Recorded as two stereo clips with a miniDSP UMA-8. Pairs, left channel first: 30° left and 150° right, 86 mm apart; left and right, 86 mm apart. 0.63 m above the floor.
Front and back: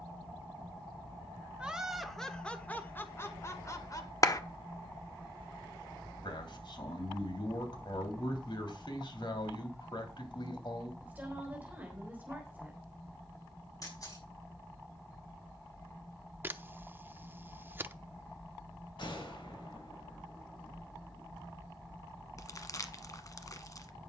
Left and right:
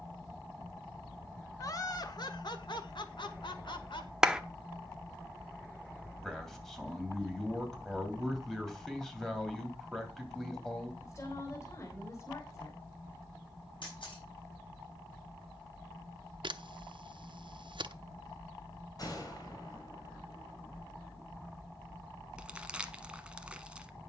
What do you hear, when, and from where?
1.6 s laughter: 130° left, 1.4 m; by 4.1 s 75° left, 2.0 m
4.2 s a clap: 10° right, 0.8 m
6.2 s a man speaking: 5° left, 3 m
11.0 s a woman speaking: 140° left, 3 m
13.8 s a camera shutter: 75° left, 5.5 m
16.4 s a camera shutter: 85° right, 0.6 m
19.0 s a gunshot: 50° left, 2.5 m
22.4 s crumpling: 15° right, 1.0 m